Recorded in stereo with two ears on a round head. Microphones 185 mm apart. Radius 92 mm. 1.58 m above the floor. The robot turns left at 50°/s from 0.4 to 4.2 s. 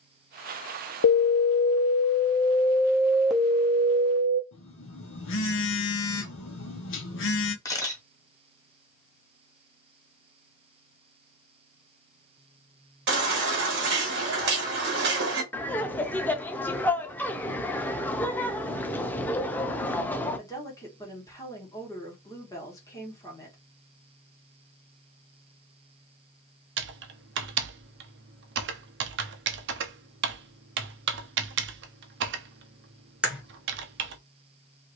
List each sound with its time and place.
1.0 s an alarm: 110° left, 0.6 m; by 4.4 s 45° right, 0.6 m
4.5 s a phone buzzing: 65° left (ahead or behind), 0.8 m
7.7 s a camera shutter: 15° left (ahead or behind), 1.0 m
13.1 s a baby crying: 55° right (ahead or behind), 1.2 m
15.5 s laughter: 10° left (ahead or behind), 0.6 m
20.4 s a woman speaking: 15° left (ahead or behind), 1.4 m
26.8 s typing on a keyboard: 60° right (ahead or behind), 0.6 m
33.2 s a crack: 5° right (ahead or behind), 1.2 m